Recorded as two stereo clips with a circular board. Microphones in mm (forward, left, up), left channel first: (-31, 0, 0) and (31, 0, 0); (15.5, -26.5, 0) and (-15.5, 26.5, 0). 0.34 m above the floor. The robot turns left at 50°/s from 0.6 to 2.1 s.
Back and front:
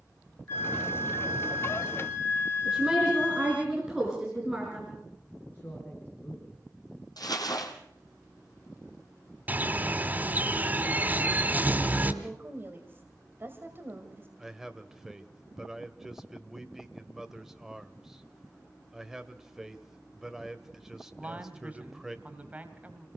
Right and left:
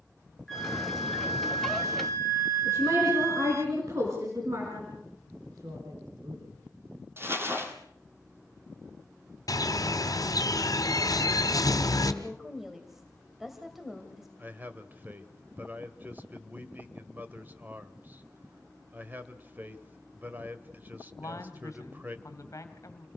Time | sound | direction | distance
0.5 | a flute | 145° right | 2 m
2.6 | a woman speaking | 80° left | 5 m
5.5 | a man speaking | 120° left | 5 m
7.2 | crumpling | 170° left | 2.5 m
9.5 | a bird | 60° right | 1.8 m
12.2 | a woman speaking | 35° left | 1.9 m
14.4 | a man speaking | 80° left | 1.4 m
21.2 | a woman speaking | 60° right | 2.5 m